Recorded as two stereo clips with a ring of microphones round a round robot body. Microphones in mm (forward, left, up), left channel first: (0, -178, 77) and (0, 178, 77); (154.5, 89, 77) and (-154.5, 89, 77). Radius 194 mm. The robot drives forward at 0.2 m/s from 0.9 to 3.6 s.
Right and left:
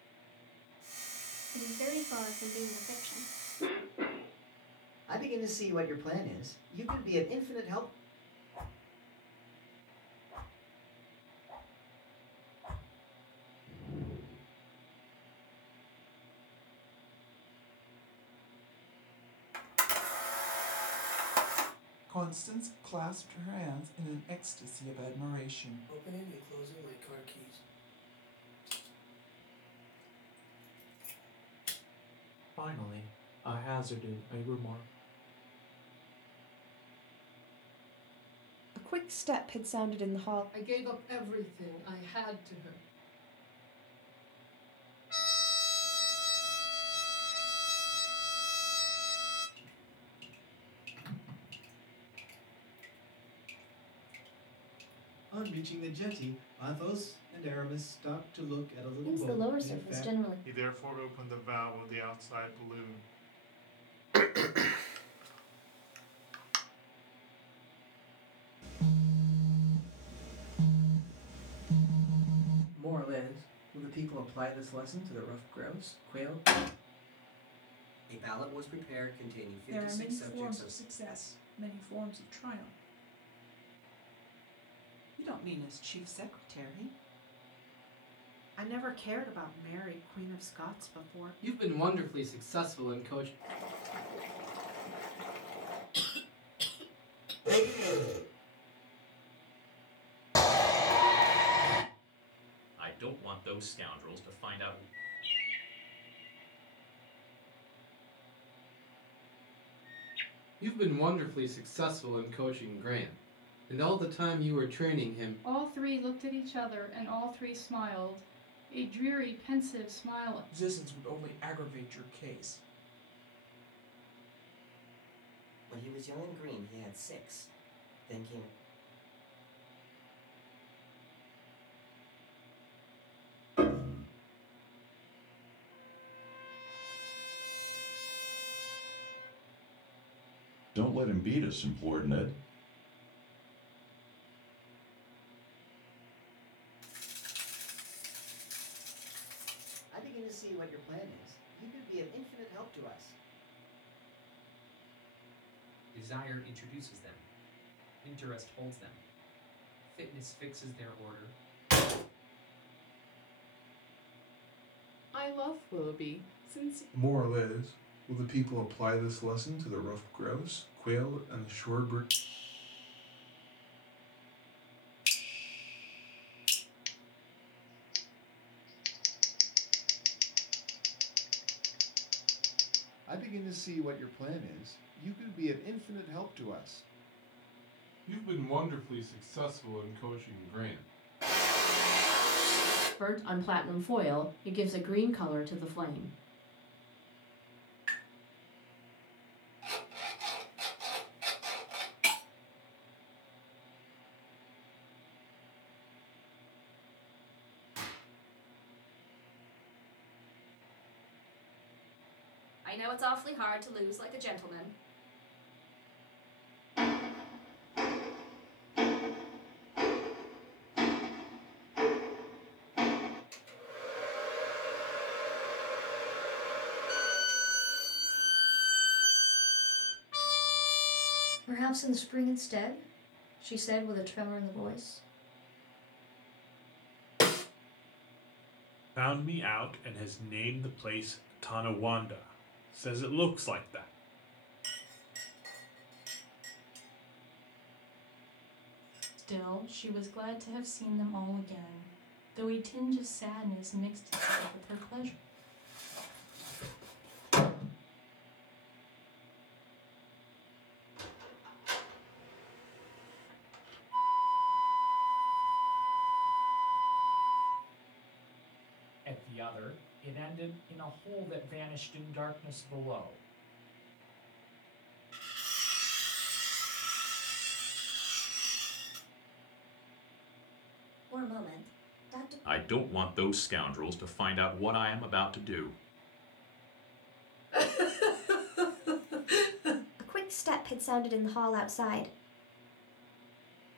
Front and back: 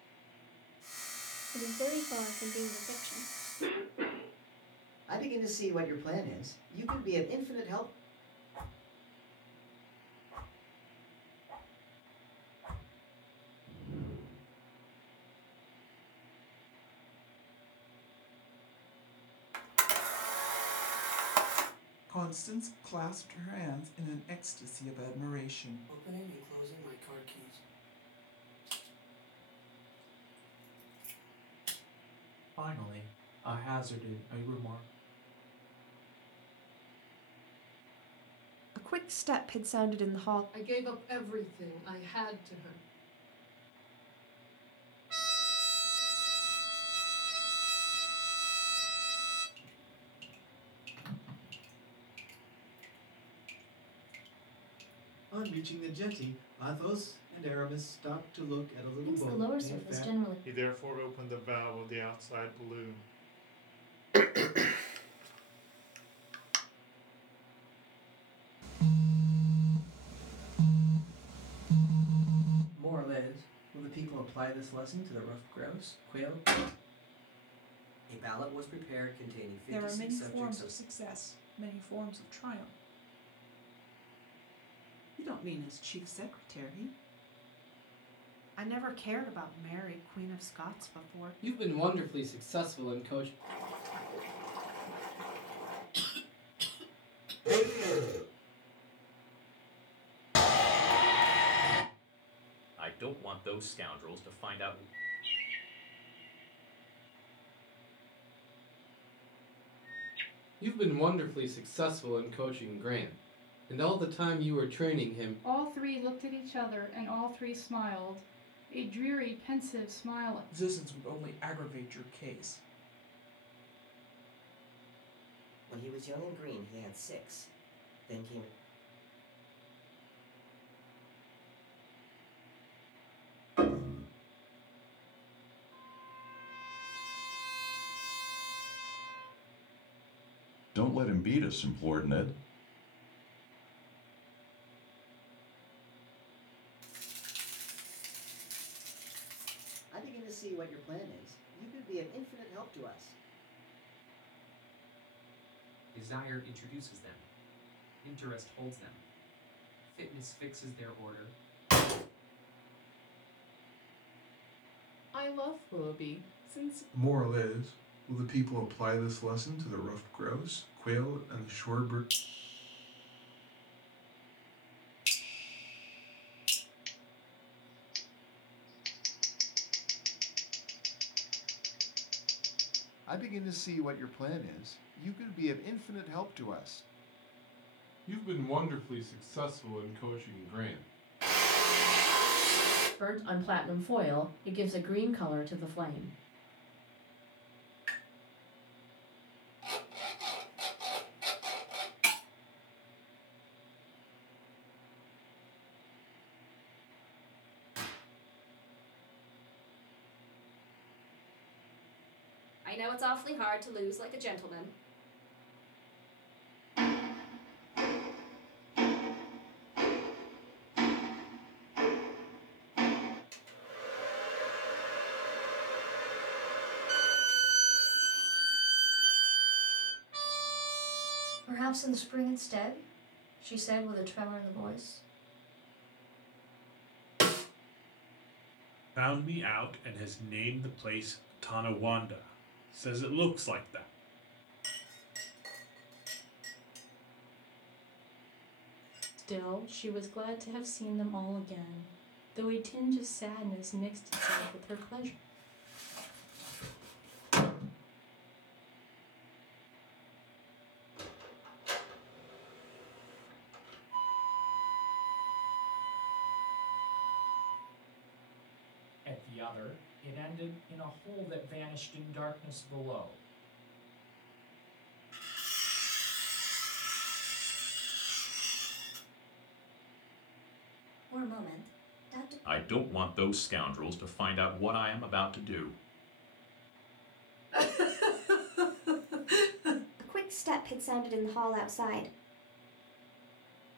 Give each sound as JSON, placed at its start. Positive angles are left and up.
{"t": 1.5, "sound": "a woman speaking", "azimuth_deg": 100, "distance_m": 0.7}
{"t": 3.6, "sound": "a cough", "azimuth_deg": 165, "distance_m": 1.2}
{"t": 5.1, "sound": "a man speaking", "azimuth_deg": 130, "distance_m": 1.8}
{"t": 6.9, "sound": "a whoosh", "azimuth_deg": 170, "distance_m": 0.7}
{"t": 13.7, "sound": "a whoosh", "azimuth_deg": -160, "distance_m": 0.6}
{"t": 19.5, "sound": "a camera shutter", "azimuth_deg": 155, "distance_m": 0.8}
{"t": 22.1, "sound": "a woman speaking", "azimuth_deg": 25, "distance_m": 0.8}
{"t": 25.9, "sound": "keys jangling", "azimuth_deg": -155, "distance_m": 1.2}
{"t": 32.6, "sound": "a woman speaking", "azimuth_deg": -165, "distance_m": 0.9}
{"t": 38.8, "sound": "a woman speaking", "azimuth_deg": 160, "distance_m": 0.5}
{"t": 40.5, "sound": "a woman speaking", "azimuth_deg": 150, "distance_m": 2.5}
{"t": 45.1, "sound": "a trumpet", "azimuth_deg": 175, "distance_m": 1.0}
{"t": 49.6, "sound": "dripping", "azimuth_deg": 150, "distance_m": 1.6}
{"t": 55.3, "sound": "a man speaking", "azimuth_deg": 135, "distance_m": 1.7}
{"t": 59.0, "sound": "a woman speaking", "azimuth_deg": -175, "distance_m": 1.3}
{"t": 60.5, "sound": "a man speaking", "azimuth_deg": 120, "distance_m": 1.0}
{"t": 64.1, "sound": "throat clearing", "azimuth_deg": 120, "distance_m": 0.6}
{"t": 68.6, "sound": "a phone buzzing", "azimuth_deg": 160, "distance_m": 0.7}
{"t": 72.8, "sound": "a man speaking", "azimuth_deg": 145, "distance_m": 1.0}
{"t": 76.5, "sound": "a door slam", "azimuth_deg": -120, "distance_m": 0.8}
{"t": 78.1, "sound": "a man speaking", "azimuth_deg": 145, "distance_m": 1.4}
{"t": 79.7, "sound": "a woman speaking", "azimuth_deg": 150, "distance_m": 1.1}
{"t": 85.2, "sound": "a woman speaking", "azimuth_deg": 100, "distance_m": 1.8}
{"t": 88.6, "sound": "a woman speaking", "azimuth_deg": 145, "distance_m": 0.9}
{"t": 91.4, "sound": "a man speaking", "azimuth_deg": 115, "distance_m": 1.9}
{"t": 93.4, "sound": "boiling", "azimuth_deg": -145, "distance_m": 1.2}
{"t": 95.9, "sound": "a cough", "azimuth_deg": -165, "distance_m": 1.6}
{"t": 97.5, "sound": "a blender", "azimuth_deg": 175, "distance_m": 1.7}
{"t": 100.3, "sound": "a shout", "azimuth_deg": -15, "distance_m": 0.7}
{"t": 102.8, "sound": "a man speaking", "azimuth_deg": 100, "distance_m": 1.0}
{"t": 104.9, "sound": "a bird", "azimuth_deg": -135, "distance_m": 0.5}
{"t": 110.6, "sound": "a man speaking", "azimuth_deg": 120, "distance_m": 1.0}
{"t": 115.4, "sound": "a woman speaking", "azimuth_deg": 120, "distance_m": 2.5}
{"t": 120.5, "sound": "a woman speaking", "azimuth_deg": 100, "distance_m": 1.0}
{"t": 125.7, "sound": "a man speaking", "azimuth_deg": 120, "distance_m": 1.6}
{"t": 133.6, "sound": "a piano", "azimuth_deg": 160, "distance_m": 1.2}
{"t": 135.7, "sound": "a trumpet", "azimuth_deg": -155, "distance_m": 1.0}
{"t": 140.8, "sound": "a man speaking", "azimuth_deg": 15, "distance_m": 0.5}
{"t": 146.8, "sound": "a crack", "azimuth_deg": -170, "distance_m": 1.0}
{"t": 149.9, "sound": "a man speaking", "azimuth_deg": 100, "distance_m": 1.9}
{"t": 155.9, "sound": "a man speaking", "azimuth_deg": 155, "distance_m": 2.0}
{"t": 161.7, "sound": "a thud", "azimuth_deg": 140, "distance_m": 2.5}
{"t": 165.1, "sound": "a woman speaking", "azimuth_deg": -40, "distance_m": 0.7}
{"t": 166.9, "sound": "a man speaking", "azimuth_deg": 155, "distance_m": 1.5}
{"t": 172.1, "sound": "dripping", "azimuth_deg": -50, "distance_m": 0.5}
{"t": 176.9, "sound": "scissors", "azimuth_deg": -85, "distance_m": 0.5}
{"t": 183.1, "sound": "a man speaking", "azimuth_deg": 25, "distance_m": 0.5}
{"t": 188.1, "sound": "a man speaking", "azimuth_deg": 90, "distance_m": 1.1}
{"t": 191.2, "sound": "a drill", "azimuth_deg": 170, "distance_m": 0.8}
{"t": 193.0, "sound": "a woman speaking", "azimuth_deg": -135, "distance_m": 1.2}
{"t": 197.9, "sound": "tapping", "azimuth_deg": 145, "distance_m": 1.7}
{"t": 199.6, "sound": "an alarm clock", "azimuth_deg": 105, "distance_m": 1.5}
{"t": 202.0, "sound": "breaking glass", "azimuth_deg": 160, "distance_m": 1.1}
{"t": 207.8, "sound": "a gunshot", "azimuth_deg": 135, "distance_m": 0.8}
{"t": 212.7, "sound": "a woman speaking", "azimuth_deg": 125, "distance_m": 1.2}
{"t": 216.8, "sound": "ticking", "azimuth_deg": 180, "distance_m": 0.6}
{"t": 223.3, "sound": "a hair dryer", "azimuth_deg": 175, "distance_m": 1.5}
{"t": 226.9, "sound": "a violin", "azimuth_deg": 150, "distance_m": 2.0}
{"t": 230.1, "sound": "a trumpet", "azimuth_deg": -110, "distance_m": 0.6}
{"t": 231.5, "sound": "a woman speaking", "azimuth_deg": -145, "distance_m": 1.5}
{"t": 237.2, "sound": "a snare drum", "azimuth_deg": -165, "distance_m": 1.2}
{"t": 239.0, "sound": "a man speaking", "azimuth_deg": -170, "distance_m": 0.8}
{"t": 244.6, "sound": "a clink", "azimuth_deg": 100, "distance_m": 2.0}
{"t": 249.2, "sound": "a woman speaking", "azimuth_deg": 100, "distance_m": 2.0}
{"t": 254.1, "sound": "a zipper", "azimuth_deg": 150, "distance_m": 2.5}
{"t": 261.0, "sound": "a sliding door", "azimuth_deg": 110, "distance_m": 1.1}
{"t": 263.9, "sound": "a flute", "azimuth_deg": 140, "distance_m": 1.9}
{"t": 269.1, "sound": "a man speaking", "azimuth_deg": 140, "distance_m": 2.5}
{"t": 275.1, "sound": "cutlery clinking", "azimuth_deg": 100, "distance_m": 1.0}
{"t": 281.1, "sound": "a woman speaking", "azimuth_deg": 135, "distance_m": 2.5}
{"t": 282.4, "sound": "a man speaking", "azimuth_deg": -35, "distance_m": 0.6}
{"t": 287.5, "sound": "a giggle", "azimuth_deg": -130, "distance_m": 1.5}
{"t": 290.0, "sound": "a woman speaking", "azimuth_deg": -125, "distance_m": 0.8}